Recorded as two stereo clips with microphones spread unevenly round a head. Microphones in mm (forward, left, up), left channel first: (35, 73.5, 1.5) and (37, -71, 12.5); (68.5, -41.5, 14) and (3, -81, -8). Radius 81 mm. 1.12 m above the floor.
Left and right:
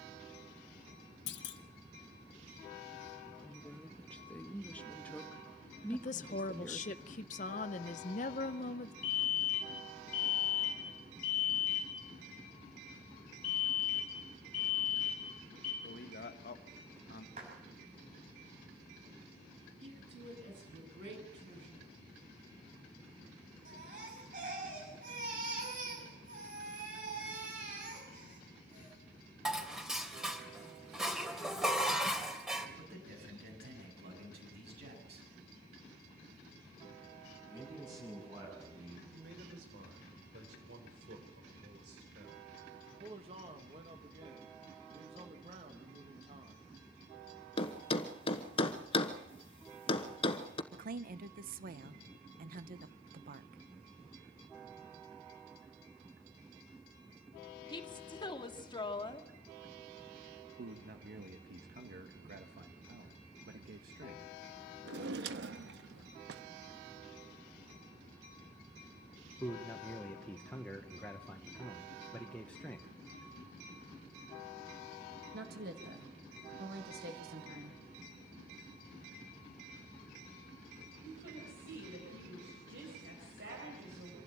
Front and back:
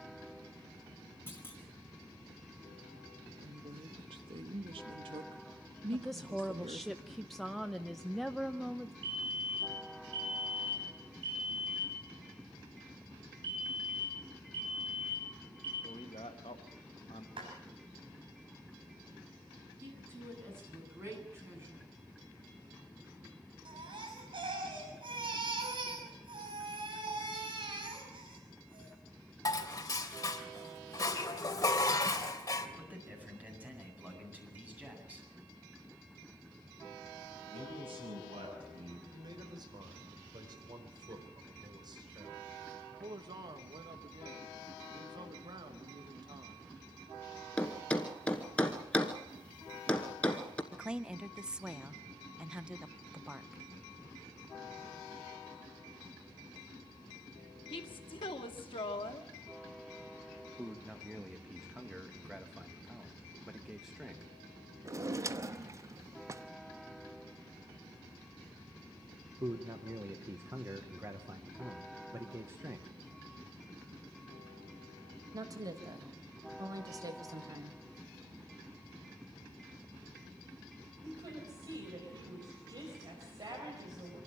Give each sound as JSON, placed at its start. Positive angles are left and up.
{"t": 1.3, "sound": "a clunk", "azimuth_deg": 110, "distance_m": 1.0}
{"t": 3.4, "sound": "a woman speaking", "azimuth_deg": 175, "distance_m": 1.1}
{"t": 5.9, "sound": "a woman speaking", "azimuth_deg": 130, "distance_m": 0.6}
{"t": 9.0, "sound": "a fire alarm", "azimuth_deg": 175, "distance_m": 4.5}
{"t": 15.8, "sound": "a man speaking", "azimuth_deg": 75, "distance_m": 1.1}
{"t": 17.4, "sound": "a clap", "azimuth_deg": -140, "distance_m": 6.5}
{"t": 19.8, "sound": "a woman speaking", "azimuth_deg": -95, "distance_m": 9.5}
{"t": 23.6, "sound": "a baby crying", "azimuth_deg": -135, "distance_m": 6.5}
{"t": 29.4, "sound": "dishes clattering", "azimuth_deg": -5, "distance_m": 3.0}
{"t": 32.8, "sound": "a man speaking", "azimuth_deg": -75, "distance_m": 8.5}
{"t": 37.5, "sound": "a man speaking", "azimuth_deg": -155, "distance_m": 6.5}
{"t": 39.1, "sound": "a man speaking", "azimuth_deg": -120, "distance_m": 5.0}
{"t": 43.0, "sound": "a man speaking", "azimuth_deg": -145, "distance_m": 1.5}
{"t": 47.6, "sound": "a thud", "azimuth_deg": 65, "distance_m": 1.2}
{"t": 50.7, "sound": "a woman speaking", "azimuth_deg": -80, "distance_m": 0.8}
{"t": 57.7, "sound": "a woman speaking", "azimuth_deg": 30, "distance_m": 1.9}
{"t": 60.6, "sound": "a man speaking", "azimuth_deg": -65, "distance_m": 1.3}
{"t": 64.8, "sound": "a drawer", "azimuth_deg": -95, "distance_m": 0.9}
{"t": 69.4, "sound": "a man speaking", "azimuth_deg": 170, "distance_m": 1.1}
{"t": 75.3, "sound": "a woman speaking", "azimuth_deg": -120, "distance_m": 1.8}
{"t": 81.0, "sound": "a woman speaking", "azimuth_deg": -115, "distance_m": 5.5}